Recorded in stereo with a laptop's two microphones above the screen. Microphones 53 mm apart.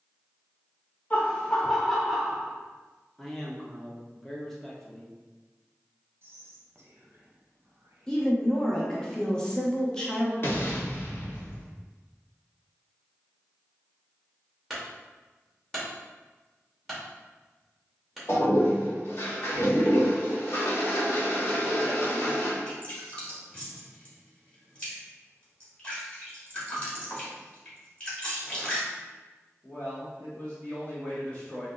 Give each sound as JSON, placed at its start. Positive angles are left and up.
{"t": 1.1, "sound": "laughter", "side_deg": 25, "distance_m": 1.0}
{"t": 3.2, "sound": "a man speaking", "side_deg": 5, "distance_m": 0.8}
{"t": 6.2, "sound": "whispering", "side_deg": -50, "distance_m": 0.8}
{"t": 8.1, "sound": "a woman speaking", "side_deg": 15, "distance_m": 0.7}
{"t": 10.4, "sound": "an explosion", "side_deg": 45, "distance_m": 0.9}
{"t": 14.7, "sound": "a clunk", "side_deg": 5, "distance_m": 1.6}
{"t": 18.3, "sound": "a toilet flushing", "side_deg": 50, "distance_m": 1.2}
{"t": 22.7, "sound": "dripping", "side_deg": 20, "distance_m": 1.6}
{"t": 29.6, "sound": "a man speaking", "side_deg": 25, "distance_m": 1.9}